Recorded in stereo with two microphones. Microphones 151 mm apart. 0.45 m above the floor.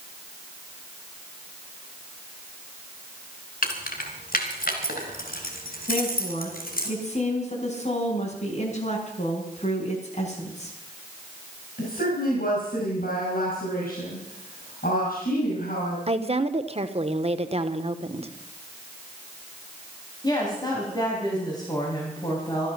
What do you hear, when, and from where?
3.6 s keys jangling: 80° left, 3 m; by 6.9 s 85° left, 4.5 m
5.9 s a woman speaking: 50° left (ahead or behind), 5 m
11.8 s a woman speaking: 80° left, 5.5 m
16.1 s a woman speaking: 40° right (ahead or behind), 1.0 m
20.2 s a woman speaking: 25° left (ahead or behind), 4 m